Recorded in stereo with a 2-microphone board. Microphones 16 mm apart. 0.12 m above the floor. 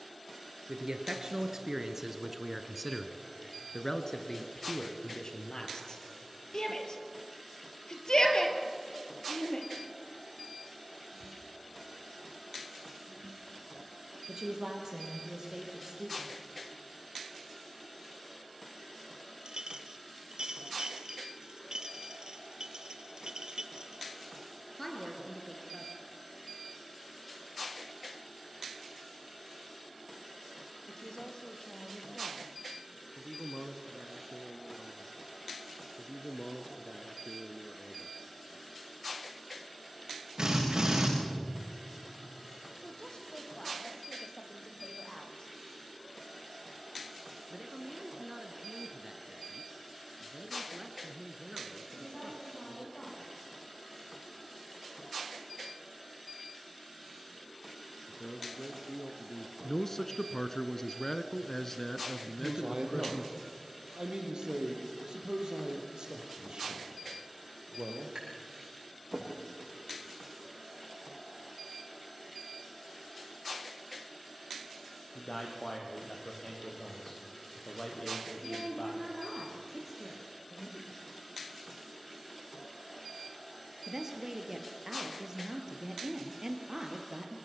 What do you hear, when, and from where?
0.7 s a man speaking: 50° right (ahead or behind), 2.5 m; by 6.0 s 55° left (ahead or behind), 3.5 m
6.5 s a shout: 50° left (ahead or behind), 3 m
11.1 s a squeak: 25° right (ahead or behind), 3.5 m
14.3 s a woman speaking: 45° right (ahead or behind), 4 m
19.4 s a clink: 65° right (ahead or behind), 1.4 m
24.8 s a woman speaking: 20° left (ahead or behind), 3 m
30.9 s a woman speaking: 60° left (ahead or behind), 2.5 m
33.2 s a man speaking: 10° right (ahead or behind), 1.3 m
36.0 s a man speaking: 45° left (ahead or behind), 1.5 m
40.4 s a drill: 60° right (ahead or behind), 7.5 m
42.8 s a woman speaking: 50° left (ahead or behind), 4.5 m
47.5 s a man speaking: 25° right (ahead or behind), 1.5 m
51.9 s a woman speaking: 80° left, 8 m
58.1 s a man speaking: 40° left (ahead or behind), 1.6 m
59.6 s a man speaking: 30° left (ahead or behind), 1.2 m
62.3 s a man speaking: 60° right (ahead or behind), 3.5 m
68.2 s tapping: 55° right (ahead or behind), 7.5 m
75.2 s a man speaking: 40° left (ahead or behind), 4.5 m
78.4 s a woman speaking: 5° left (ahead or behind), 2.5 m
83.9 s a woman speaking: 35° right (ahead or behind), 2.5 m